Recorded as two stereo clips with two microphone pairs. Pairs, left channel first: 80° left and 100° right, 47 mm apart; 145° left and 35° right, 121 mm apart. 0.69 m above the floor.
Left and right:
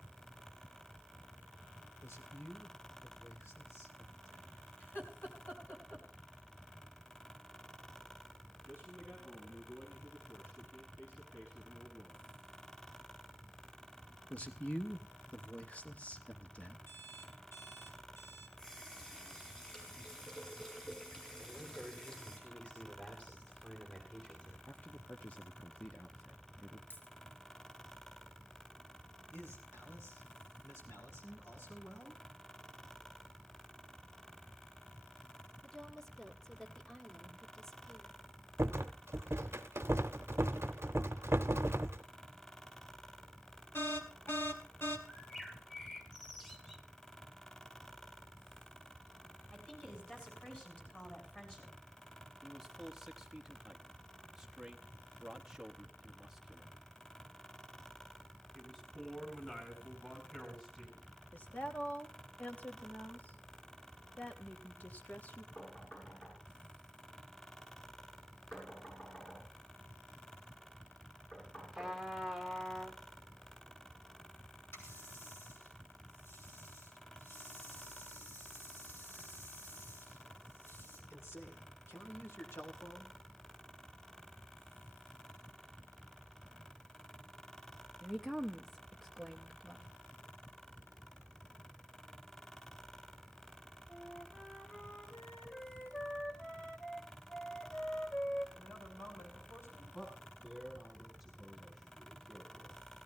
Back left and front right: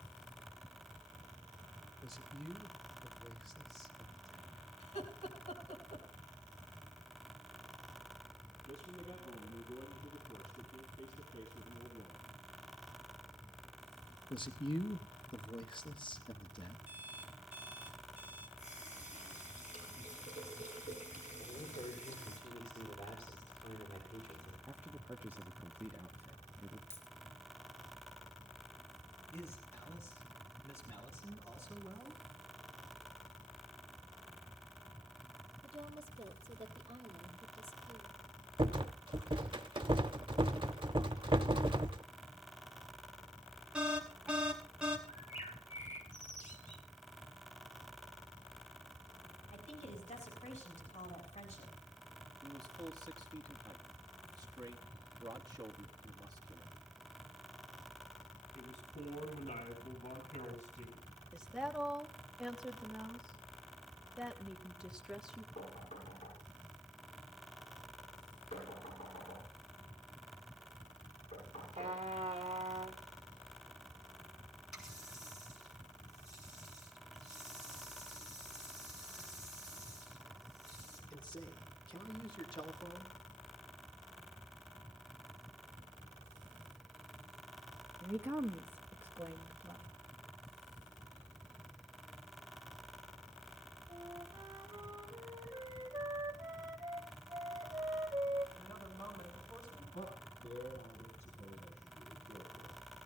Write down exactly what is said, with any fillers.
Was it you that wakes us up? Just when they got home, they were going into the court, sitting face to face with an old woman. Was it you, the voiceless and the dead? After the purchase of a complete outfit, is Alice, Miss Mallison, also well? The dome was built so that the island could disappear. I think it is desecration to call that friendship. He was full six feet in height, straight, broad-shouldered, and muscular. He was poor, maniacal von Perelstein. Is that all? Answered the mouse. That needn't distress you. And say, can I use your telephone? Here he comes, exclaimed Fluff. Another moment of horseman. But there I don't suppose I should be careful.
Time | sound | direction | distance
2.0 | a man speaking | 60° left | 2 m
4.8 | laughter | 125° left | 4 m
8.7 | a man speaking | 115° left | 4.5 m
14.3 | a man speaking | 125° left | 0.9 m
16.9 | an alarm clock | 45° left | 2.5 m
18.6 | a running tap | 150° left | 7.5 m
21.4 | a man speaking | 140° left | 3 m
24.7 | a man speaking | 35° left | 1.0 m
26.9 | a dropped coin | 125° left | 1.1 m
29.3 | a man speaking | 75° left | 6.5 m
35.6 | a woman speaking | straight ahead | 1.9 m
38.6 | a rattle | 80° right | 0.8 m
43.7 | an alarm | 50° left | 2.5 m
45.1 | a bird | 160° left | 1.7 m
49.5 | a woman speaking | 140° left | 7 m
52.4 | a man speaking | 25° right | 1.0 m
58.5 | a man speaking | 145° left | 5.5 m
61.3 | a woman speaking | 50° left | 1.3 m
65.5 | knocking | 130° left | 9 m
71.7 | a trumpet | 15° right | 1.7 m
74.7 | a running tap | 50° left | 5.5 m
81.1 | a man speaking | 95° left | 2.5 m
88.0 | a woman speaking | 5° left | 1.0 m
93.9 | a flute | 20° left | 2.5 m
98.5 | a woman speaking | 85° left | 8 m
99.9 | a man speaking | 155° left | 3.5 m